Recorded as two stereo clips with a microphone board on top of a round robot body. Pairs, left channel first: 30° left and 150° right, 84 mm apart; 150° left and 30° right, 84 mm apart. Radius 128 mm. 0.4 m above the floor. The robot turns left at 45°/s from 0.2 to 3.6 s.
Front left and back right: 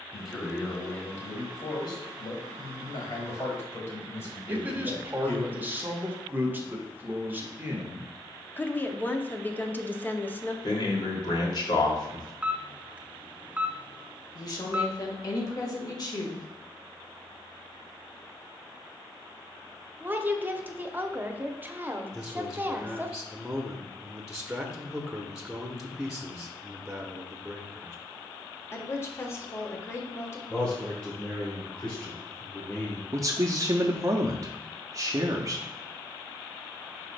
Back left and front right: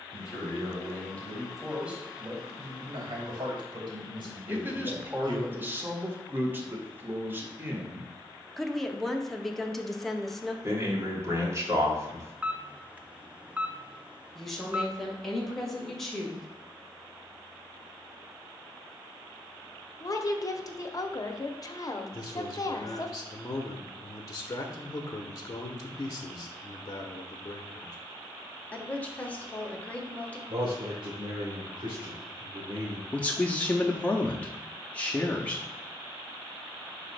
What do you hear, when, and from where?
0.1 s a man speaking: 125° left, 3 m; by 5.5 s 30° right, 3 m
4.5 s a man speaking: 90° right, 1.7 m
8.6 s a woman speaking: 65° left, 1.0 m
10.6 s a man speaking: 15° left, 2.5 m
12.4 s a camera shutter: 90° right, 0.9 m
14.3 s a woman speaking: 65° left, 2 m
20.0 s a woman speaking: 150° left, 1.2 m
22.1 s a man speaking: 130° left, 1.3 m
28.7 s a woman speaking: 80° left, 1.6 m
30.5 s a man speaking: 45° right, 1.7 m
33.1 s a man speaking: 145° right, 0.9 m